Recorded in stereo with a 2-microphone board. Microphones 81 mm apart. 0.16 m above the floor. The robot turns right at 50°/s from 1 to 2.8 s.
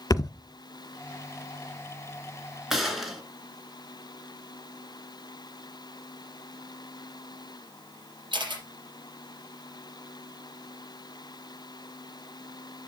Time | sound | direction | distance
0.1 | a thud | 50° left (ahead or behind) | 0.6 m
2.7 | a gunshot | 5° right (ahead or behind) | 2.5 m
8.3 | a camera shutter | 70° right (ahead or behind) | 4 m